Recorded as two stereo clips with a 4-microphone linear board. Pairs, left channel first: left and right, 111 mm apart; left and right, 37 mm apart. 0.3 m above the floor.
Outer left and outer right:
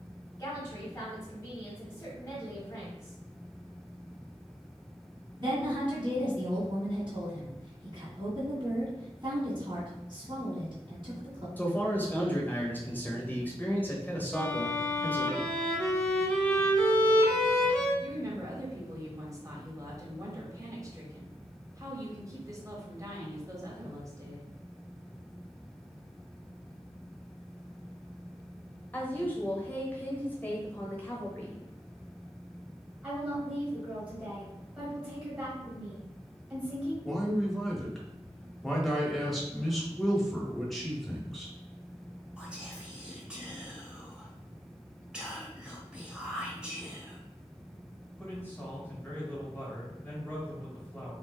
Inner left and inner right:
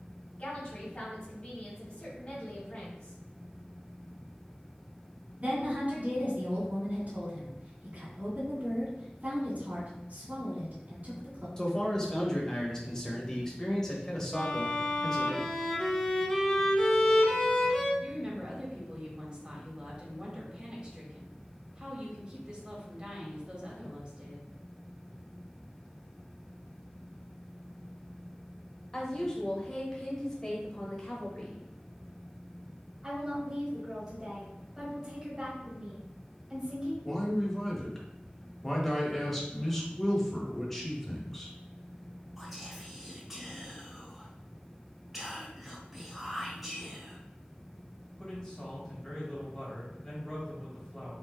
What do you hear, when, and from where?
0.4 s a woman speaking: 25° left (ahead or behind), 1.7 m
5.4 s a woman speaking: 40° right (ahead or behind), 1.9 m
11.6 s a man speaking: 15° left (ahead or behind), 0.9 m
14.3 s a violin: 10° left (ahead or behind), 0.7 m
18.0 s a woman speaking: 30° right (ahead or behind), 1.2 m
28.9 s a woman speaking: 15° left (ahead or behind), 1.0 m
33.0 s a woman speaking: 10° right (ahead or behind), 1.6 m
37.0 s a man speaking: centre (ahead or behind), 1.0 m
42.4 s whispering: 10° right (ahead or behind), 1.3 m
48.2 s a man speaking: 15° left (ahead or behind), 1.5 m